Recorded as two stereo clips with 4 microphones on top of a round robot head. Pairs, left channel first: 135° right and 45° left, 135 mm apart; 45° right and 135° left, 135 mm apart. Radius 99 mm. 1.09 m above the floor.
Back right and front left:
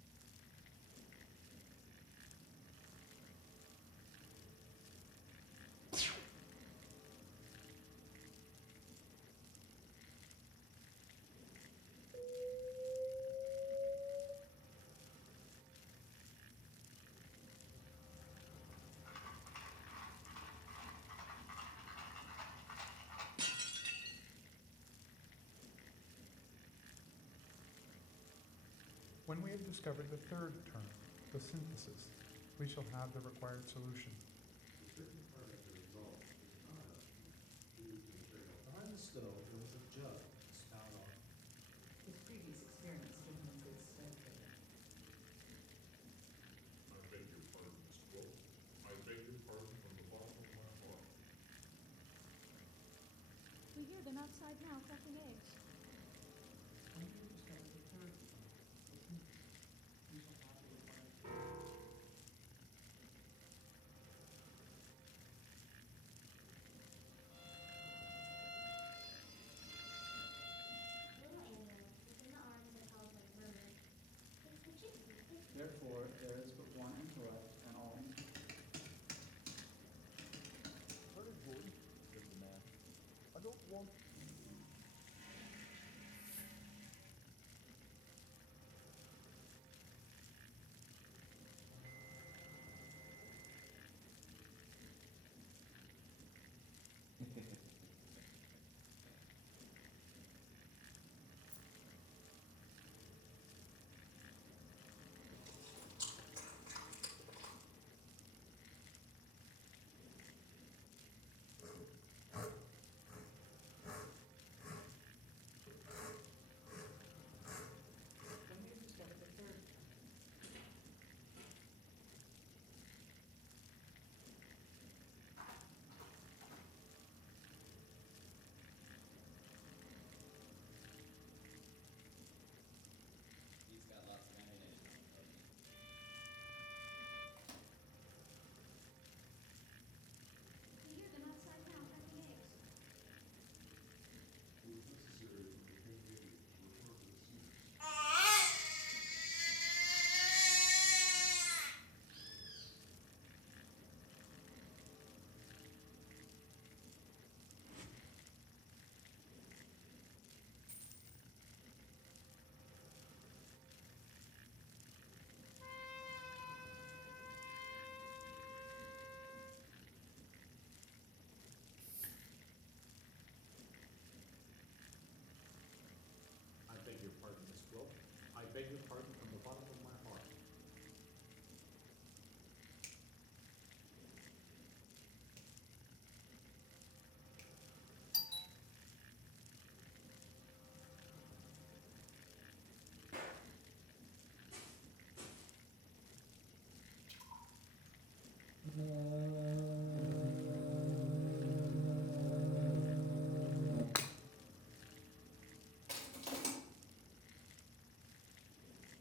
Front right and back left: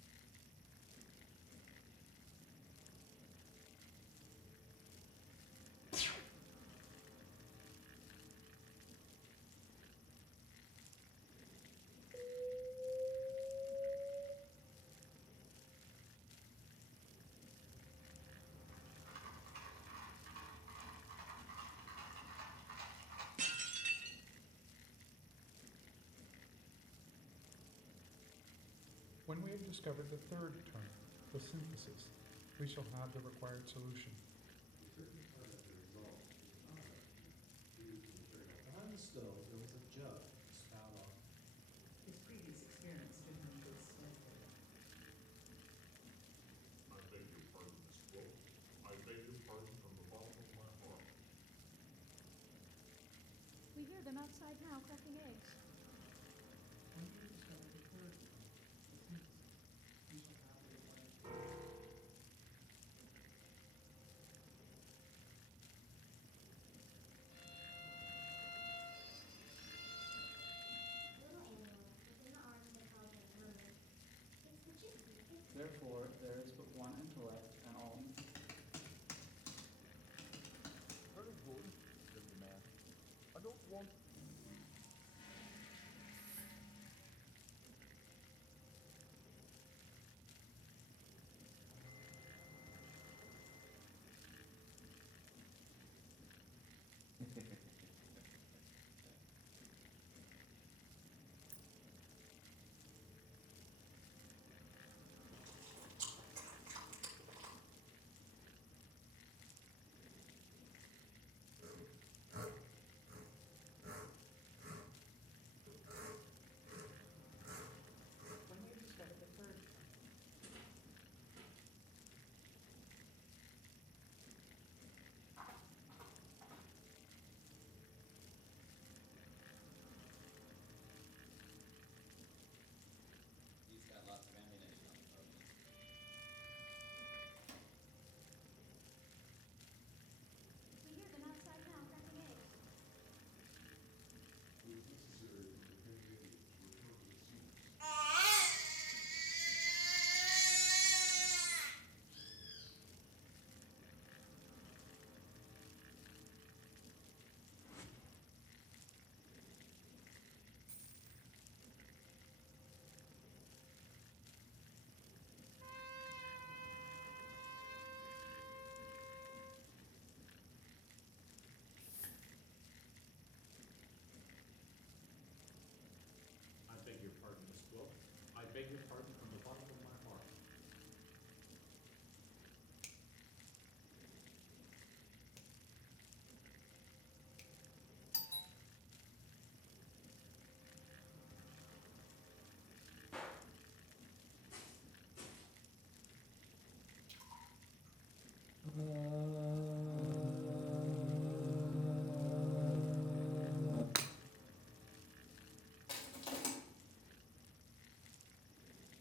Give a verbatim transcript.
When we have discovered the third term, the synthesis, we shall have the required solution. Behind the stove, there was a jug to spout off. His previous experience given him good study. I beg your pardon, Miss Quote. I beg your pardon from the bottom of my heart. We hear them outside now cracking eggs. When we have discovered the third term, we shall have the required solution. Therefore, there is but one intellect, and all intellect. Very good, said the man. I don't want to. He's got lots of ammunition on the boat. We hear them outside now, cracking eggs. It was necessary for the Penguin to return to the seas. I beg your pardon, Miss Quill. I beg your pardon from the bottom of my heart.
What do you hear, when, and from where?
5.9 s a gunshot: 5° right, 0.8 m
12.1 s an alarm: 65° left, 1.7 m
17.6 s a rattle: 140° left, 2 m
23.4 s dishes clattering: 105° left, 1.0 m
29.3 s a man speaking: 160° left, 1.0 m
34.8 s a man speaking: 30° right, 4 m
38.6 s a man speaking: 110° left, 3 m
42.1 s a woman speaking: 25° right, 1.4 m
46.9 s a man speaking: 100° left, 4.5 m
53.8 s a woman speaking: 85° left, 0.6 m
56.9 s a man speaking: 140° left, 4 m
61.2 s a piano: 95° left, 4 m
67.3 s a violin: 5° left, 5 m
71.2 s a woman speaking: 140° left, 3.5 m
75.5 s a man speaking: 90° left, 1.9 m
78.2 s typing on a keyboard: 30° left, 1.3 m
81.1 s a man speaking: 120° right, 0.6 m
84.1 s a toilet flushing: 10° left, 1.1 m
86.1 s a whoosh: 100° left, 2.5 m
91.7 s a bell: 10° left, 1.5 m
97.2 s laughter: 85° left, 1.1 m
101.5 s keys jangling: 125° left, 1.4 m
105.3 s chewing: 105° left, 4.5 m
111.6 s sawing: 140° left, 1.4 m
118.5 s a man speaking: 25° left, 3.5 m
120.3 s a rattle: 80° left, 3.5 m
125.4 s footsteps: 60° left, 2 m
133.7 s a man speaking: 80° left, 2.5 m
135.7 s a violin: 120° left, 2.5 m
137.4 s a microwave: 105° left, 1.8 m
140.8 s a woman speaking: 60° left, 3.5 m
144.6 s a man speaking: 20° right, 5.5 m
147.8 s a baby crying: 125° left, 2.5 m
152.1 s a bird: 30° left, 1.2 m
157.6 s a whoosh: 25° left, 1.7 m
160.7 s a dropped coin: 100° left, 3.5 m
165.6 s a trumpet: 135° left, 2.5 m
171.8 s a whoosh: 25° left, 1.3 m
176.7 s a man speaking: 20° right, 1.2 m
182.8 s a finger snap: 45° left, 1.6 m
188.1 s a doorbell: 15° left, 1.1 m
193.1 s a gunshot: 40° left, 0.7 m
194.5 s footsteps: 5° left, 4 m; by 195.6 s 10° right, 5 m
197.1 s a splash: 90° left, 3 m
198.6 s singing: 40° left, 0.8 m
203.9 s breaking glass: 145° left, 0.6 m
205.9 s crushing: 10° left, 3 m